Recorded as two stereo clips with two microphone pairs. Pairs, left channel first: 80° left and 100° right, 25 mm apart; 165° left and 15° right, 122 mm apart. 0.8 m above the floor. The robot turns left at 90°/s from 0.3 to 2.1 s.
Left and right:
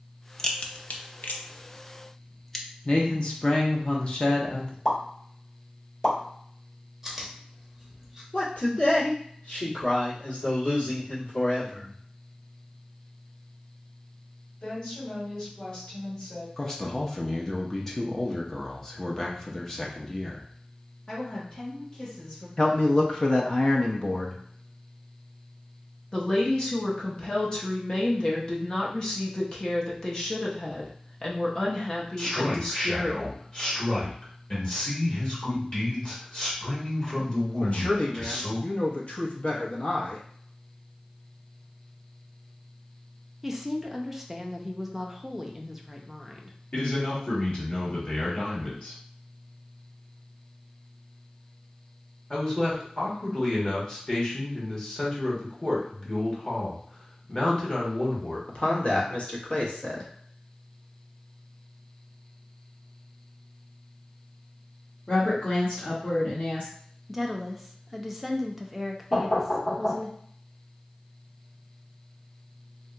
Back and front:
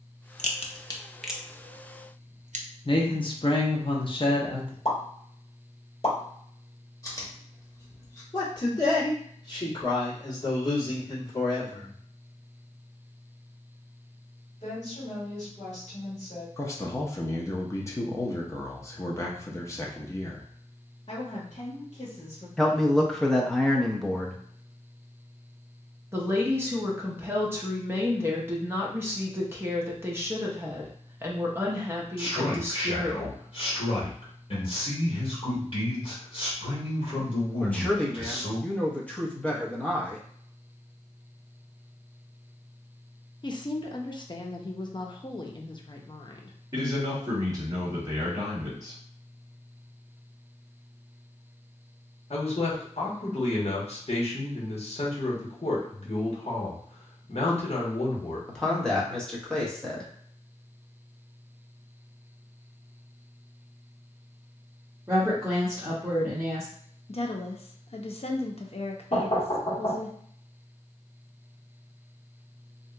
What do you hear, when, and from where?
0.4 s a crack: 150° left, 0.5 m; by 2.6 s 5° right, 0.5 m
2.9 s a man speaking: 125° left, 0.8 m
4.8 s a pop: 135° left, 1.7 m
7.0 s chewing: 165° right, 1.0 m
8.3 s a man speaking: 110° left, 1.5 m
14.6 s a woman speaking: 145° left, 1.6 m
16.6 s a man speaking: 135° left, 0.6 m
21.1 s a woman speaking: 145° left, 1.4 m
22.6 s a man speaking: 80° left, 0.6 m
26.1 s a woman speaking: 40° left, 0.8 m
32.2 s a man speaking: 135° left, 1.7 m
37.6 s a man speaking: 90° left, 0.8 m
43.4 s a woman speaking: 170° right, 0.5 m
46.7 s a man speaking: 45° left, 1.1 m
52.3 s a man speaking: 140° left, 1.1 m
58.5 s a man speaking: 80° left, 1.1 m
65.1 s a woman speaking: 55° left, 0.9 m
67.1 s a woman speaking: 175° left, 0.5 m
69.1 s knocking: 125° left, 1.5 m